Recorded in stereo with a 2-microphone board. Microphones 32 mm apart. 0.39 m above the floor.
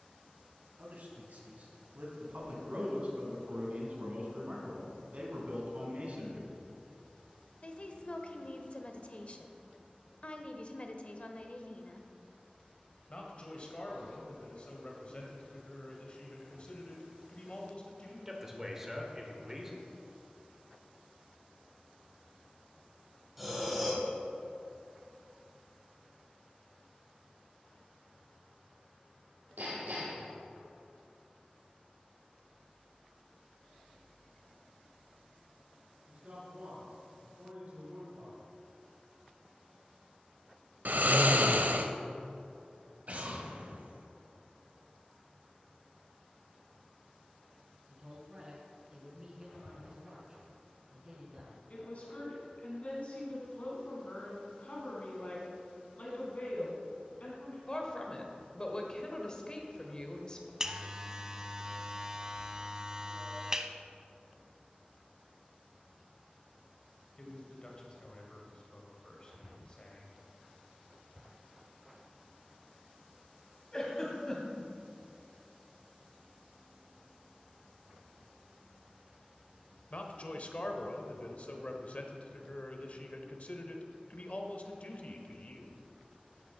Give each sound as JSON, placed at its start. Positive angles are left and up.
{"t": 0.8, "sound": "a man speaking", "side_deg": -60, "distance_m": 2.5}
{"t": 2.2, "sound": "a man speaking", "side_deg": -50, "distance_m": 3.0}
{"t": 7.6, "sound": "a woman speaking", "side_deg": 40, "distance_m": 1.1}
{"t": 13.1, "sound": "a man speaking", "side_deg": 40, "distance_m": 2.0}
{"t": 18.2, "sound": "a man speaking", "side_deg": -15, "distance_m": 1.5}
{"t": 23.4, "sound": "breathing", "side_deg": -10, "distance_m": 2.5}
{"t": 29.6, "sound": "hammering", "side_deg": -85, "distance_m": 4.0}
{"t": 36.1, "sound": "a man speaking", "side_deg": -40, "distance_m": 4.0}
{"t": 40.9, "sound": "snoring", "side_deg": -65, "distance_m": 0.7}
{"t": 43.1, "sound": "an explosion", "side_deg": -50, "distance_m": 1.0}
{"t": 47.9, "sound": "a man speaking", "side_deg": -35, "distance_m": 2.5}
{"t": 51.7, "sound": "a woman speaking", "side_deg": 45, "distance_m": 3.0}
{"t": 57.7, "sound": "a woman speaking", "side_deg": 25, "distance_m": 1.4}
{"t": 60.6, "sound": "a buzzer", "side_deg": -25, "distance_m": 0.6}
{"t": 67.2, "sound": "a man speaking", "side_deg": 30, "distance_m": 2.0}
{"t": 73.7, "sound": "a giggle", "side_deg": 20, "distance_m": 2.0}
{"t": 79.9, "sound": "a man speaking", "side_deg": 45, "distance_m": 1.1}